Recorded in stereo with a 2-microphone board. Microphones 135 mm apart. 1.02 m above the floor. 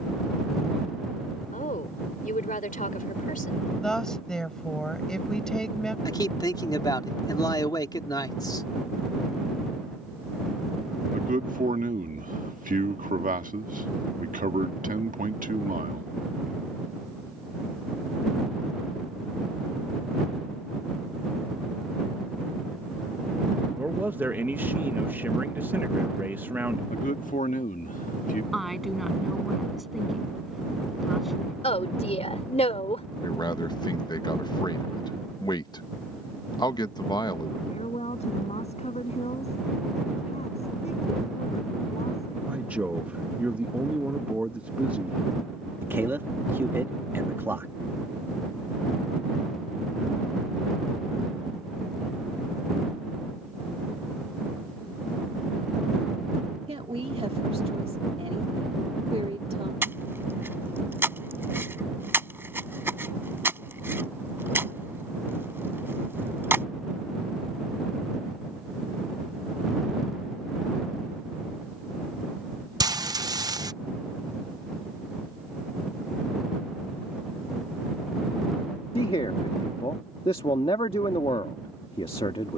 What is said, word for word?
Oh, you would rather talk of her person. Thus, therefore, if we take Mep... I keep thinking about it and lie awake at nights. A good forenoon. Few crevasses. We covered ten point two miles. Nor was there any sheen of shimmering disintegrate rays surrounding. A good forenoon. Few... I do not know what I was thinking. Possibly. Oh dear, no. I rather think they got afraid of it. Wait. I'll get the violet. Farewell to the moss-covered hills. By Jove, you're the only one aboard that's busy. Caliph, Cupid, and the clock. Can't we have first choice in anything? Queried Tom. Here, people. This will never do in the world, he asserted with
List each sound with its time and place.
1.5 s a woman speaking: 85° left
3.8 s a woman speaking: 5° left (ahead or behind)
6.0 s a man speaking: 30° left (ahead or behind)
11.1 s a man speaking: 85° right
23.8 s a man speaking: 15° right (ahead or behind)
26.9 s a man speaking: 80° left
28.5 s a woman speaking: centre (ahead or behind)
31.6 s a woman speaking: 50° left (ahead or behind)
33.2 s a man speaking: 35° left (ahead or behind)
37.7 s a woman speaking: 55° left (ahead or behind)
42.4 s a man speaking: 10° right (ahead or behind)
45.8 s a man speaking: 15° right (ahead or behind)
56.7 s a woman speaking: 45° right (ahead or behind)
59.8 s breathing: 15° right (ahead or behind)
72.8 s frying: 30° right (ahead or behind)
79.0 s a man speaking: 45° left (ahead or behind)